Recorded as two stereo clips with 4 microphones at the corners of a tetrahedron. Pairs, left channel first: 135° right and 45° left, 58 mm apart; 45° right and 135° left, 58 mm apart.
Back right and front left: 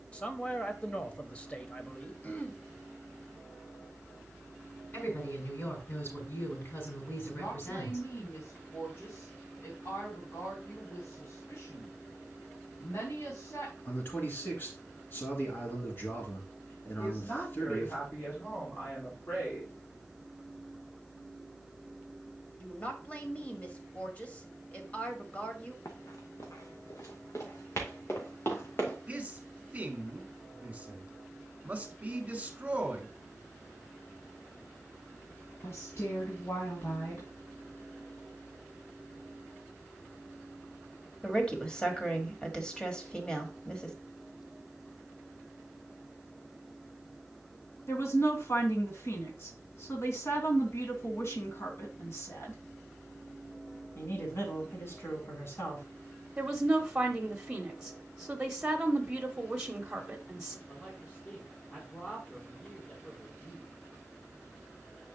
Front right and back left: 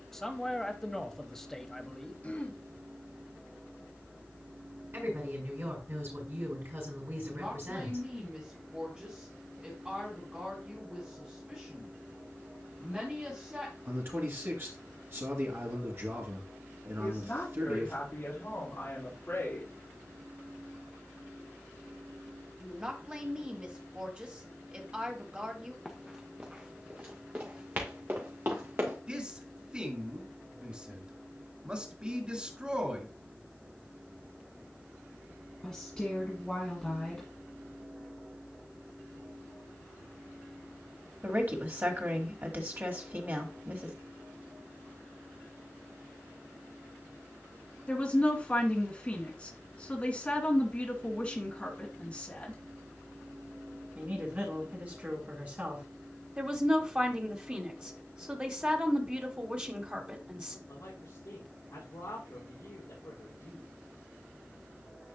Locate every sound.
0.1 s a man speaking: 120° right, 0.9 m
2.2 s throat clearing: 95° right, 1.3 m
4.9 s a woman speaking: 175° left, 5 m
7.2 s a woman speaking: 155° right, 2.5 m
13.8 s a man speaking: 175° left, 3 m
17.0 s a woman speaking: 95° right, 4.5 m
22.6 s a woman speaking: 175° right, 1.5 m
25.9 s running footsteps: 145° right, 1.8 m; by 29.0 s straight behind, 3 m
29.1 s a man speaking: 85° left, 1.7 m
35.6 s a woman speaking: 120° right, 2 m
41.2 s a woman speaking: 160° left, 1.6 m
47.9 s a woman speaking: 110° right, 2.5 m
54.0 s a man speaking: 170° right, 3 m
56.4 s a woman speaking: 105° left, 1.0 m
60.7 s a man speaking: 75° right, 6.5 m